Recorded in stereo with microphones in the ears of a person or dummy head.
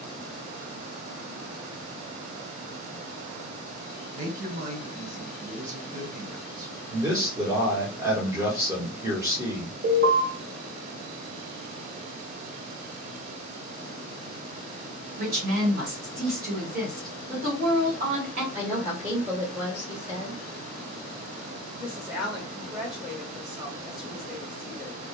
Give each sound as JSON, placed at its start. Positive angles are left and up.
{"t": 4.2, "sound": "a woman speaking", "side_deg": -40, "distance_m": 1.1}
{"t": 6.9, "sound": "a man speaking", "side_deg": -10, "distance_m": 0.9}
{"t": 9.8, "sound": "an alarm", "side_deg": -45, "distance_m": 1.3}
{"t": 15.2, "sound": "a woman speaking", "side_deg": -50, "distance_m": 1.3}
{"t": 18.5, "sound": "a woman speaking", "side_deg": -5, "distance_m": 1.0}
{"t": 21.8, "sound": "a woman speaking", "side_deg": -5, "distance_m": 1.1}